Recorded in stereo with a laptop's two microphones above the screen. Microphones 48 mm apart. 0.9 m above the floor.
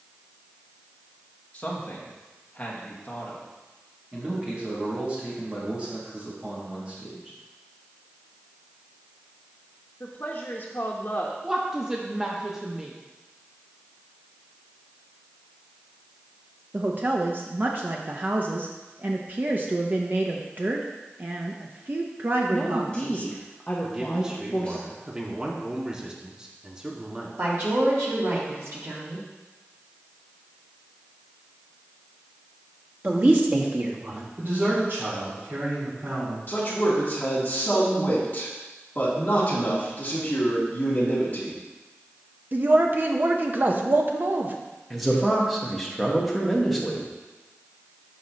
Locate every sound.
1.5 s a man speaking: 30° left (ahead or behind), 1.4 m
4.1 s a man speaking: 25° right (ahead or behind), 1.9 m
10.0 s a woman speaking: 55° left (ahead or behind), 0.8 m
11.4 s a woman speaking: 15° right (ahead or behind), 0.9 m
16.7 s a woman speaking: 40° right (ahead or behind), 0.7 m
22.5 s a woman speaking: 20° left (ahead or behind), 0.7 m
23.8 s a man speaking: 20° right (ahead or behind), 1.8 m
27.4 s a woman speaking: 65° right (ahead or behind), 2 m
33.0 s a woman speaking: 45° right (ahead or behind), 1.3 m
34.4 s a man speaking: 55° right (ahead or behind), 2.5 m
36.5 s a man speaking: 40° left (ahead or behind), 2 m
42.5 s a man speaking: 40° right (ahead or behind), 0.7 m
44.9 s a man speaking: centre (ahead or behind), 1.0 m